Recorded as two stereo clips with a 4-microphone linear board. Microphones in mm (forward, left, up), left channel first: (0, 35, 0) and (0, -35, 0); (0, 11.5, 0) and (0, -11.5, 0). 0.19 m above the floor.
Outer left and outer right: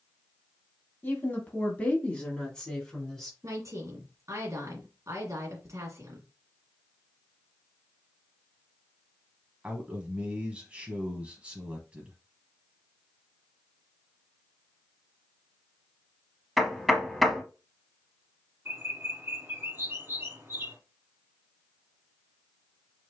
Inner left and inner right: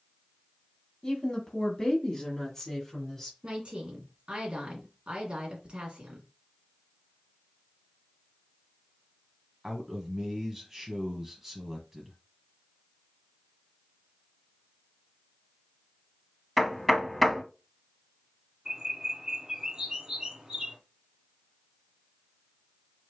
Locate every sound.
1.0 s a woman speaking: 30° left (ahead or behind), 1.7 m; by 3.3 s 5° left (ahead or behind), 2.0 m
3.4 s a woman speaking: 50° right (ahead or behind), 1.8 m
9.6 s a man speaking: 20° right (ahead or behind), 1.0 m
16.6 s knocking: centre (ahead or behind), 0.7 m
18.6 s a bird: 35° right (ahead or behind), 1.5 m